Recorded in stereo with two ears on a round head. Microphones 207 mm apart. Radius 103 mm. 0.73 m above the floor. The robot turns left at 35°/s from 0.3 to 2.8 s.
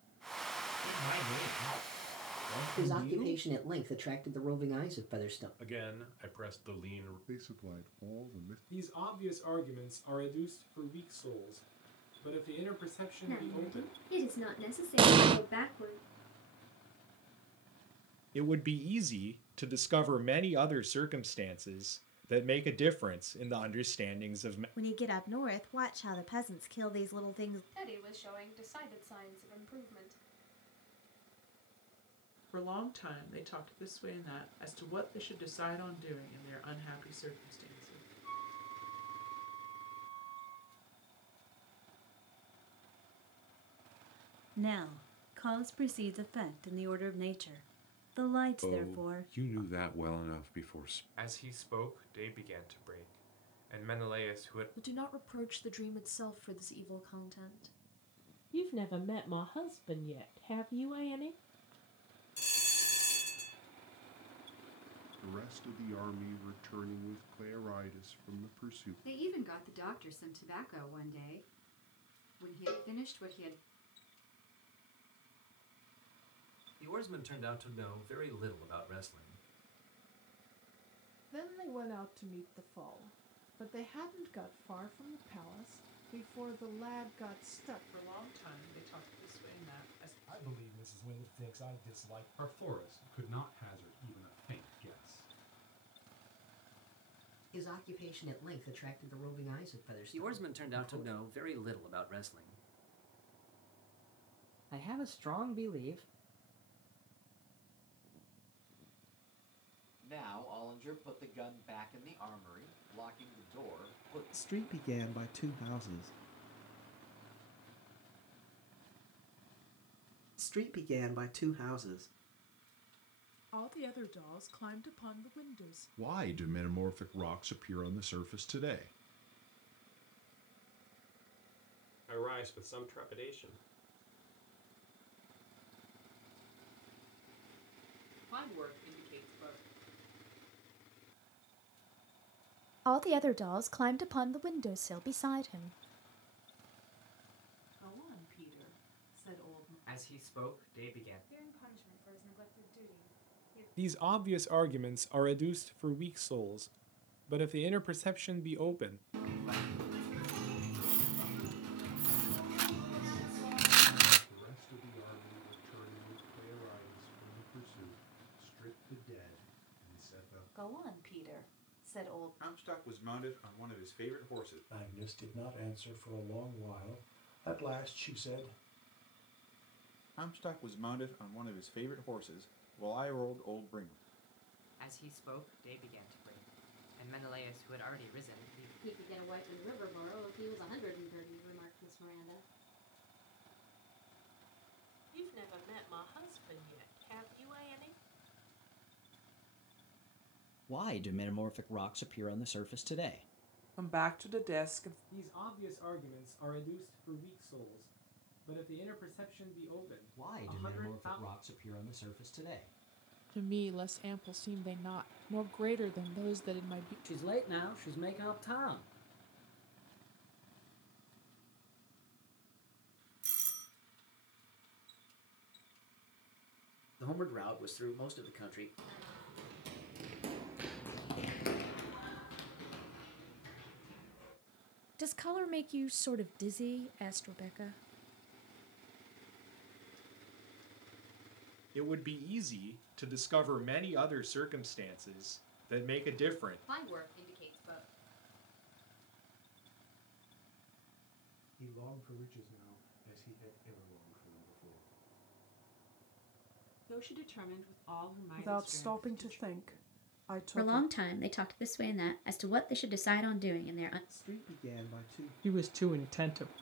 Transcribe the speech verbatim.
His occupation at length attracted the roving eyes of Featherstone. Again, I pressed the lean... They supplied all the myth... These obvious arguments are adduced for weak souls, but if the inner perception now, be open... It is not necessary to go backward. It would be easy to discover many other circumstances that make a difference in the understandings of... When you get up north, watch how the peasants kill these little things. Teddy was showing decided signs of improvement. For a long time, they talked this way and that as to what they should decide on doing in their unhappy circumstances. Now, cause precedes effect in the order of nature. The lights, oh, therefore... You knew that well enough before... Sp- As he spoke, day began to break, and Menelaus, who had... But do not reproach the dream itself for this evil content. You've never met my husband yet, have you, Annie? The rest of the army returning with Clearidas from the pursuit. They even got the doctor some tobacco one day. When he had finished what he had... The oarsmen turned out to know very little about wrestling. Then they went out to meet the foe, but they hadn't got far from the palace before the lad got stuck. For a long time, they talked this way and that. As I believe Missus Wynne thinks I dislike... Carthoris could not hazard even a faint guess. His occupation at length attracted the roving eyes of Featherstone. The oarsmen turned out to know very little about wrestling. I have a strong belief... Now, Ollinger put the gun back in the armory, locking the door. Put the street began by two houses. The street began by two houses. All the other dolls climbed upon the windows. Why do metamorphic rocks appear on the surface today? I rise with some trepidation. Fine work indicates both. All the other dolls climbed upon the windowsill beside him. Go on, Peter, said Old. As he spoke, day began. Fearing punishment for his neglected duty. These obvious arguments are adduced for weak souls, but if the inner perception be open... Go on, Peter, said Old. Comstock was mounted on one of his favorite horses. Agnes did not answer for a long while. At last she said, Comstock was mounted on one of his favorite horses, while I rode Old Bringham. As he spoke, day began to break, and Menelaus, who had already risen... He, he could get a wife in Riverboro if he was one hundred thirty, remarked Miss Miranda. You've never met my husband yet, have you, Annie? Why do metamorphic rocks appear on the surface today? Come back to the desk. These obvious arguments are adduced for weak souls, but if the inner perception be open... Why do metamorphic out- rocks appear on the surface today? To me, less ample seem they not, nor greater than those that in my... Be- She's late now. She's making up time. The homeward route was through most of the country. Does color make you sort of dizzy? Asked Rebecca. It would be easy to discover many other circumstances that make a difference. Fine work indicates both. He longed for riches now, as he had ever longed for them before. Though she determined with all her might without stopping to think, I took For a long time, they talked this way and that as to what they should decide on doing in their... Un- the street began by two. He was too intent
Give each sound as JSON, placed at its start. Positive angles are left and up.
{"t": 0.8, "sound": "a man speaking", "azimuth_deg": -140, "distance_m": 3.0}
{"t": 2.8, "sound": "a man speaking", "side_deg": -25, "distance_m": 1.4}
{"t": 5.6, "sound": "a man speaking", "side_deg": 0, "distance_m": 2.5}
{"t": 7.3, "sound": "a man speaking", "side_deg": -35, "distance_m": 0.8}
{"t": 8.7, "sound": "a man speaking", "side_deg": 60, "distance_m": 3.5}
{"t": 13.3, "sound": "a woman speaking", "side_deg": 55, "distance_m": 2.0}
{"t": 15.0, "sound": "an explosion", "side_deg": -20, "distance_m": 0.6}
{"t": 18.4, "sound": "a man speaking", "side_deg": -30, "distance_m": 0.9}
{"t": 24.8, "sound": "a woman speaking", "side_deg": 50, "distance_m": 0.8}
{"t": 27.7, "sound": "a woman speaking", "side_deg": 0, "distance_m": 4.5}
{"t": 32.5, "sound": "a woman speaking", "side_deg": 60, "distance_m": 2.0}
{"t": 38.2, "sound": "a flute", "side_deg": 60, "distance_m": 3.5}
{"t": 44.6, "sound": "a woman speaking", "side_deg": -60, "distance_m": 1.3}
{"t": 48.6, "sound": "a man speaking", "side_deg": 40, "distance_m": 0.8}
{"t": 51.2, "sound": "a man speaking", "side_deg": -55, "distance_m": 1.7}
{"t": 54.8, "sound": "a woman speaking", "side_deg": 55, "distance_m": 1.1}
{"t": 58.5, "sound": "a woman speaking", "side_deg": 25, "distance_m": 0.7}
{"t": 62.4, "sound": "a bell", "side_deg": 30, "distance_m": 3.0}
{"t": 65.2, "sound": "a man speaking", "side_deg": -60, "distance_m": 1.0}
{"t": 69.0, "sound": "a woman speaking", "side_deg": 65, "distance_m": 2.0}
{"t": 72.7, "sound": "a cowbell", "side_deg": 55, "distance_m": 3.0}
{"t": 76.8, "sound": "a man speaking", "side_deg": -75, "distance_m": 2.0}
{"t": 81.3, "sound": "a woman speaking", "side_deg": 0, "distance_m": 1.1}
{"t": 87.9, "sound": "a woman speaking", "side_deg": 75, "distance_m": 3.5}
{"t": 90.3, "sound": "a man speaking", "side_deg": -10, "distance_m": 3.5}
{"t": 92.4, "sound": "a man speaking", "side_deg": 70, "distance_m": 4.0}
{"t": 97.5, "sound": "a man speaking", "side_deg": 70, "distance_m": 4.0}
{"t": 100.1, "sound": "a man speaking", "side_deg": -55, "distance_m": 1.4}
{"t": 104.7, "sound": "a man speaking", "side_deg": -20, "distance_m": 1.0}
{"t": 110.0, "sound": "a man speaking", "side_deg": 5, "distance_m": 3.5}
{"t": 114.3, "sound": "a man speaking", "side_deg": 30, "distance_m": 0.7}
{"t": 120.4, "sound": "a man speaking", "side_deg": -65, "distance_m": 1.6}
{"t": 123.5, "sound": "a woman speaking", "side_deg": 55, "distance_m": 0.9}
{"t": 126.0, "sound": "a man speaking", "side_deg": -50, "distance_m": 0.8}
{"t": 132.1, "sound": "a man speaking", "side_deg": 30, "distance_m": 1.9}
{"t": 138.3, "sound": "a woman speaking", "side_deg": -60, "distance_m": 2.0}
{"t": 142.8, "sound": "a woman speaking", "side_deg": -15, "distance_m": 0.7}
{"t": 147.8, "sound": "a woman speaking", "side_deg": 65, "distance_m": 3.5}
{"t": 149.9, "sound": "a man speaking", "side_deg": 60, "distance_m": 3.5}
{"t": 151.3, "sound": "a woman speaking", "side_deg": 50, "distance_m": 3.5}
{"t": 153.8, "sound": "a man speaking", "side_deg": -30, "distance_m": 0.5}
{"t": 159.1, "sound": "a dropped coin", "side_deg": -70, "distance_m": 0.8}
{"t": 164.3, "sound": "a man speaking", "side_deg": 50, "distance_m": 3.5}
{"t": 170.6, "sound": "a woman speaking", "side_deg": 0, "distance_m": 3.5}
{"t": 172.4, "sound": "a man speaking", "side_deg": 50, "distance_m": 2.5}
{"t": 174.7, "sound": "a man speaking", "side_deg": 25, "distance_m": 3.5}
{"t": 180.2, "sound": "a man speaking", "side_deg": 20, "distance_m": 1.1}
{"t": 184.8, "sound": "a man speaking", "side_deg": 65, "distance_m": 1.4}
{"t": 188.8, "sound": "a woman speaking", "side_deg": 70, "distance_m": 1.9}
{"t": 195.1, "sound": "a woman speaking", "side_deg": -75, "distance_m": 2.0}
{"t": 200.7, "sound": "a man speaking", "side_deg": 30, "distance_m": 0.7}
{"t": 203.8, "sound": "a woman speaking", "side_deg": -10, "distance_m": 1.2}
{"t": 205.1, "sound": "a man speaking", "side_deg": 60, "distance_m": 1.3}
{"t": 210.2, "sound": "a man speaking", "side_deg": 25, "distance_m": 2.0}
{"t": 213.3, "sound": "a woman speaking", "side_deg": -20, "distance_m": 0.5}
{"t": 217.1, "sound": "a man speaking", "side_deg": 40, "distance_m": 1.3}
{"t": 223.2, "sound": "a doorbell", "side_deg": -35, "distance_m": 1.7}
{"t": 227.0, "sound": "a man speaking", "side_deg": 65, "distance_m": 2.5}
{"t": 228.8, "sound": "running footsteps", "side_deg": -60, "distance_m": 1.7}
{"t": 235.0, "sound": "a woman speaking", "side_deg": -35, "distance_m": 0.6}
{"t": 241.8, "sound": "a man speaking", "side_deg": -60, "distance_m": 1.7}
{"t": 246.7, "sound": "a woman speaking", "side_deg": 55, "distance_m": 3.0}
{"t": 251.6, "sound": "a man speaking", "side_deg": 75, "distance_m": 2.5}
{"t": 256.9, "sound": "a woman speaking", "side_deg": 70, "distance_m": 1.6}
{"t": 258.4, "sound": "a woman speaking", "side_deg": -15, "distance_m": 1.1}
{"t": 260.6, "sound": "a woman speaking", "side_deg": 45, "distance_m": 1.0}
{"t": 264.1, "sound": "a man speaking", "side_deg": 30, "distance_m": 1.4}
{"t": 265.4, "sound": "a woman speaking", "side_deg": -15, "distance_m": 0.8}